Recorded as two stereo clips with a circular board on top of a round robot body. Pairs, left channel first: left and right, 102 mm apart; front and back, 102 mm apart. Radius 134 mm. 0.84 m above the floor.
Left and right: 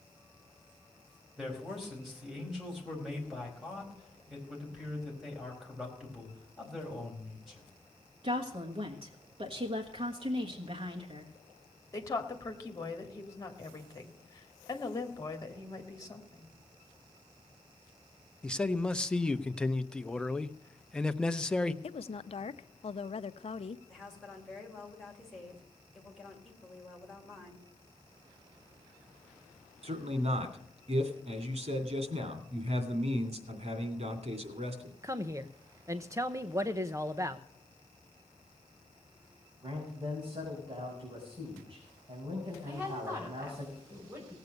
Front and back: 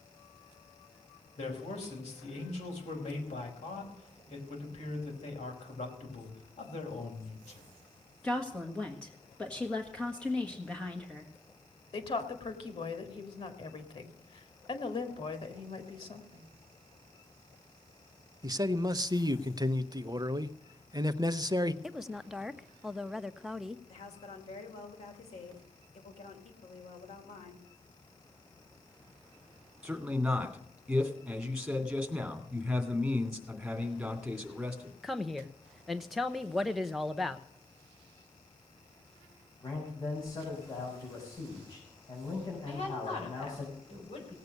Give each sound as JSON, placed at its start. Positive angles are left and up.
{"t": 1.4, "sound": "a man speaking", "azimuth_deg": 0, "distance_m": 5.0}
{"t": 8.2, "sound": "a woman speaking", "azimuth_deg": -80, "distance_m": 1.6}
{"t": 11.9, "sound": "a woman speaking", "azimuth_deg": 30, "distance_m": 2.5}
{"t": 18.4, "sound": "a man speaking", "azimuth_deg": 170, "distance_m": 0.9}
{"t": 21.8, "sound": "a woman speaking", "azimuth_deg": 95, "distance_m": 0.8}
{"t": 23.9, "sound": "a woman speaking", "azimuth_deg": 0, "distance_m": 3.5}
{"t": 29.8, "sound": "a man speaking", "azimuth_deg": -100, "distance_m": 3.0}
{"t": 35.0, "sound": "a woman speaking", "azimuth_deg": -90, "distance_m": 0.9}
{"t": 39.6, "sound": "a man speaking", "azimuth_deg": -45, "distance_m": 5.5}
{"t": 42.7, "sound": "a woman speaking", "azimuth_deg": -25, "distance_m": 5.5}